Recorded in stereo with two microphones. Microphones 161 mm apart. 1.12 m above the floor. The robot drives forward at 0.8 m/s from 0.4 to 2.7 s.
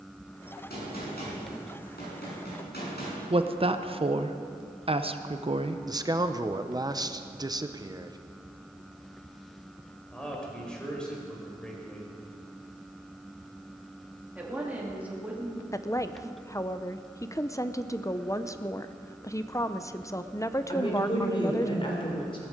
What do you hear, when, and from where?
0.7 s a gunshot: 75° left (ahead or behind), 7 m; by 3.2 s 85° left, 6.5 m
3.3 s a woman speaking: 35° right (ahead or behind), 0.7 m
5.9 s a man speaking: 25° right (ahead or behind), 0.7 m
10.1 s a man speaking: 5° left (ahead or behind), 4 m
14.3 s a woman speaking: 10° right (ahead or behind), 2.5 m
15.7 s a woman speaking: 20° left (ahead or behind), 0.5 m
20.7 s a woman speaking: 35° left (ahead or behind), 3.5 m